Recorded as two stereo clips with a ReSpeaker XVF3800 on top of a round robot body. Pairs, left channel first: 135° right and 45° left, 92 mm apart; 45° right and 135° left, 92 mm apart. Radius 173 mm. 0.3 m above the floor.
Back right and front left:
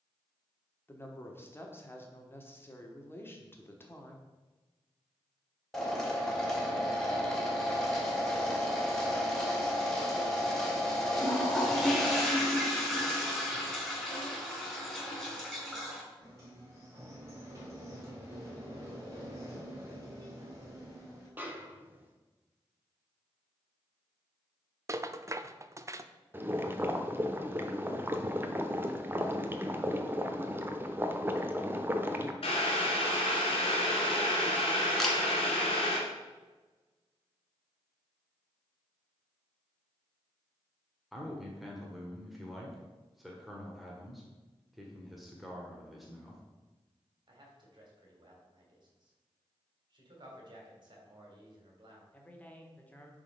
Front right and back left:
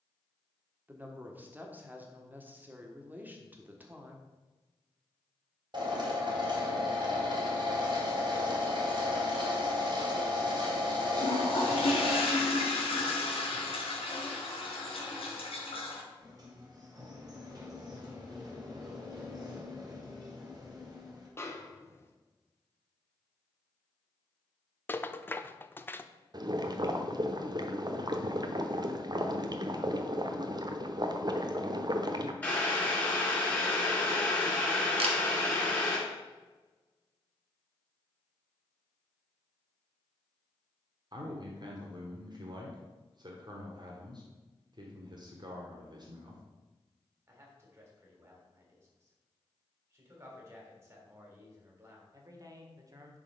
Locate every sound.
0.9 s a woman speaking: 175° right, 1.6 m
5.7 s a drill: 140° left, 2.5 m
11.2 s a toilet flushing: 45° right, 3 m
16.2 s a sliding door: 100° left, 3 m
21.4 s a snare drum: 10° right, 1.4 m
24.9 s a rattle: 10° left, 0.7 m
26.3 s boiling: 110° left, 0.9 m
32.4 s boiling: 120° right, 2.0 m
35.0 s a camera shutter: 140° left, 1.2 m
41.1 s a man speaking: 135° left, 1.8 m
47.3 s a man speaking: 80° left, 3 m
52.1 s a man speaking: 160° left, 1.7 m